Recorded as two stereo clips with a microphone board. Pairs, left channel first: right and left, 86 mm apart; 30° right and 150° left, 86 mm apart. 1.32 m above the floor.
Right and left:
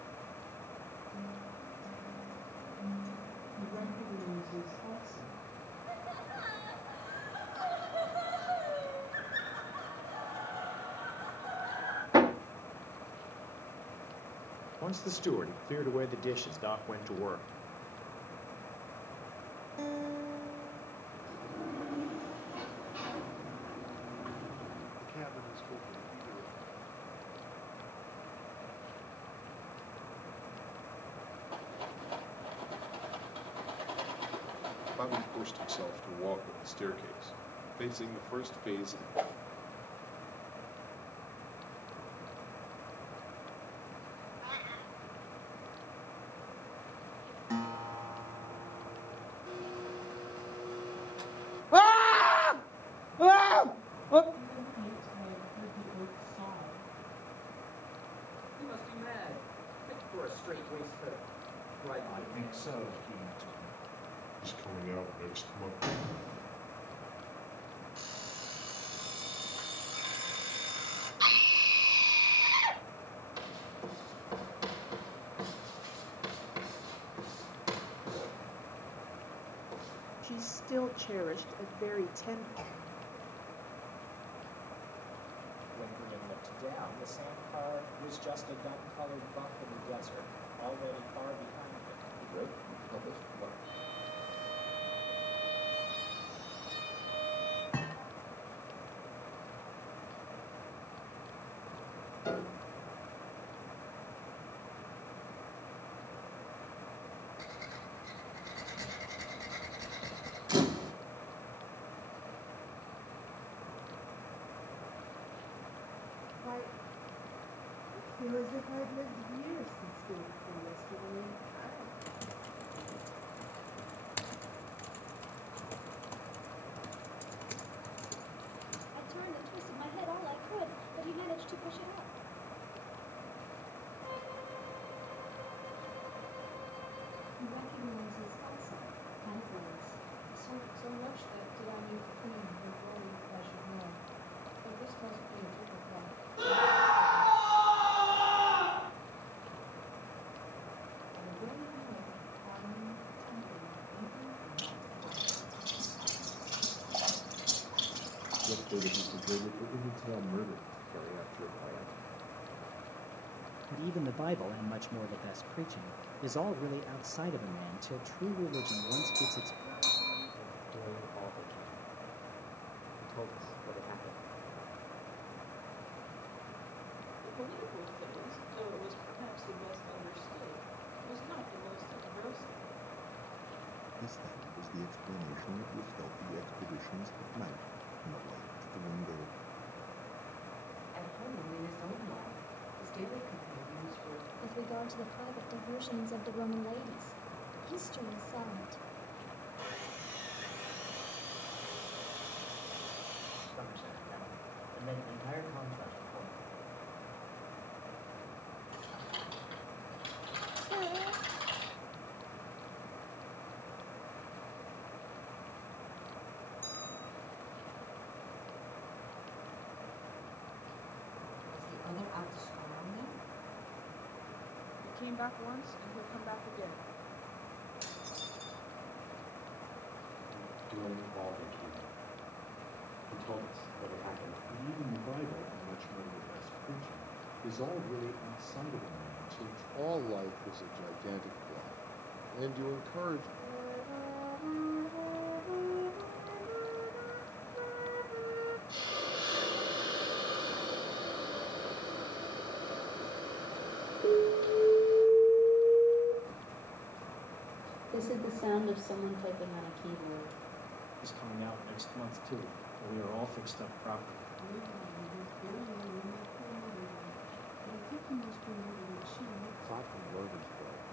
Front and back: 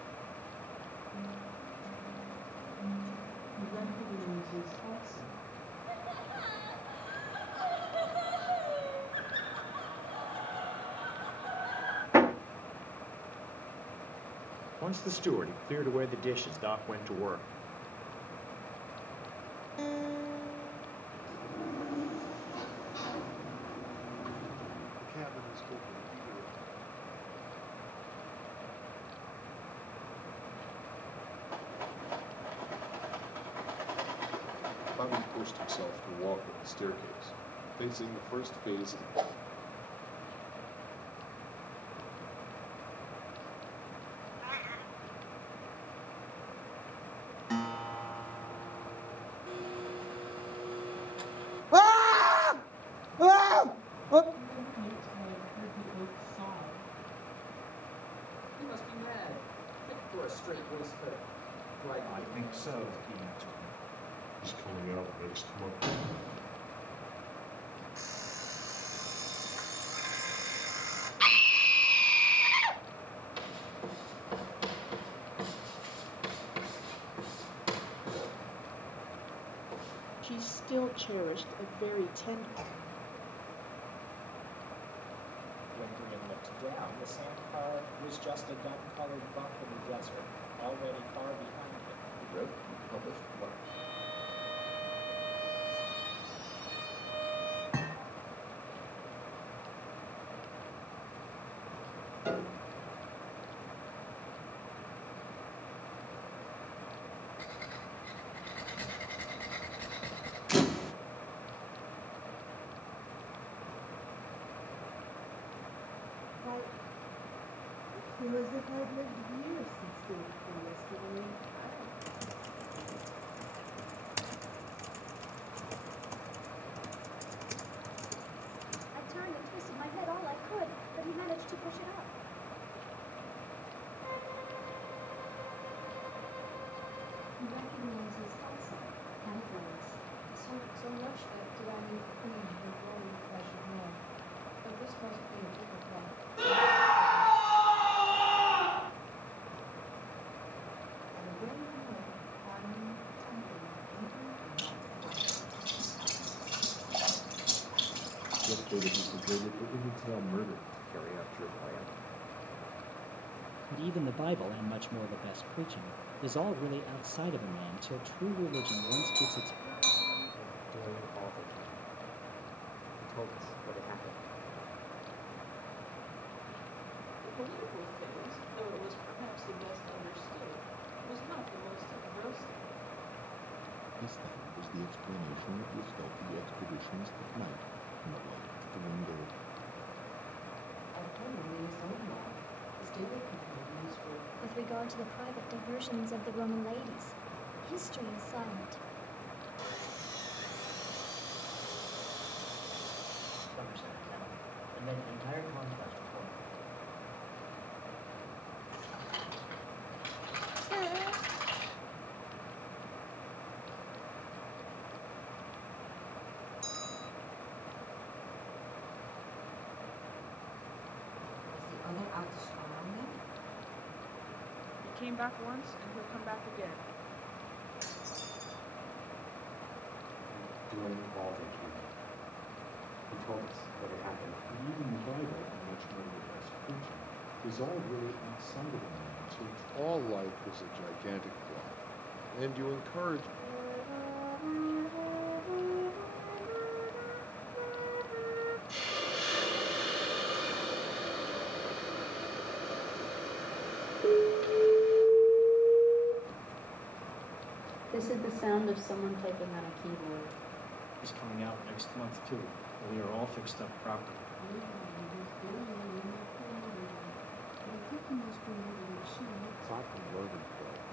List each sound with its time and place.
1.1 s a guitar: 40° left, 4 m
3.5 s a woman speaking: 60° left, 5.5 m
5.9 s laughter: 140° left, 3 m
12.1 s hammering: 105° left, 0.9 m
14.8 s a man speaking: 145° right, 1.1 m
19.8 s a guitar: 45° left, 1.0 m
21.1 s a sliding door: 20° left, 2.0 m
25.0 s a man speaking: 165° right, 1.4 m
31.5 s a rattle: 85° left, 3.5 m
35.0 s a man speaking: 5° left, 1.4 m
39.1 s a whoosh: 160° left, 0.8 m
44.4 s a cat meowing: 105° left, 0.8 m
47.5 s a guitar: 55° left, 1.5 m
49.5 s a blender: 130° left, 1.2 m
51.7 s a scream: 165° right, 1.0 m
54.3 s a woman speaking: 110° left, 9.5 m
58.6 s a man speaking: 20° left, 5 m
62.1 s a man speaking: 155° right, 1.9 m
64.4 s a man speaking: 175° right, 2.5 m
65.8 s a gunshot: 145° left, 1.7 m
68.0 s an alarm clock: 95° left, 1.8 m
71.2 s a scream: 50° left, 1.6 m
73.4 s writing: 130° left, 5.5 m
80.2 s a woman speaking: 30° right, 0.8 m
82.6 s a clunk: 160° right, 2.5 m
85.8 s a man speaking: 135° left, 3 m
92.2 s a man speaking: 60° left, 2.5 m
93.6 s a violin: 110° left, 9.5 m
97.7 s a thud: 155° right, 2.5 m
102.2 s a piano: 150° right, 1.8 m
107.4 s breathing: 40° left, 3 m
110.5 s a camera shutter: 55° left, 1.3 m
116.4 s a woman speaking: 145° left, 2 m
122.0 s typing on a keyboard: 155° right, 1.3 m
128.9 s a woman speaking: 95° left, 1.8 m
134.0 s a violin: 110° left, 8.5 m
137.4 s a woman speaking: 115° left, 10 m
140.8 s a woman speaking: 110° left, 7 m
146.4 s a scream: 55° left, 8 m
151.1 s a woman speaking: 90° left, 4 m
154.6 s a splash: 125° left, 6.5 m
158.5 s a man speaking: 45° left, 1.2 m
163.7 s a man speaking: 140° left, 0.7 m
168.5 s a bell: 45° left, 2.5 m
170.4 s a man speaking: 70° right, 0.8 m
177.2 s a woman speaking: 120° left, 5 m
184.0 s a man speaking: 145° left, 0.6 m
190.9 s a woman speaking: 10° left, 4.5 m
194.4 s a woman speaking: 130° right, 1.2 m
199.6 s sawing: 20° left, 4 m
203.6 s a man speaking: 155° left, 5 m
208.7 s typing on a keyboard: 85° left, 6 m
210.7 s a child speaking: 60° left, 0.6 m
216.6 s a bell: 100° right, 0.6 m
221.5 s a woman speaking: 115° left, 8 m
224.8 s a woman speaking: 130° right, 0.6 m
227.8 s dishes clattering: 85° left, 4 m
230.3 s a man speaking: 100° left, 4.5 m
234.5 s a man speaking: 5° left, 1.7 m
239.8 s a man speaking: 50° left, 0.7 m
243.4 s a flute: 125° left, 1.1 m
248.7 s a hiss: 60° left, 9.5 m
254.0 s an alarm: 90° left, 3 m
256.2 s typing on a keyboard: 70° left, 3 m
261.0 s a man speaking: 45° left, 2 m
264.4 s a woman speaking: 5° right, 2.5 m
269.6 s a man speaking: 115° left, 0.6 m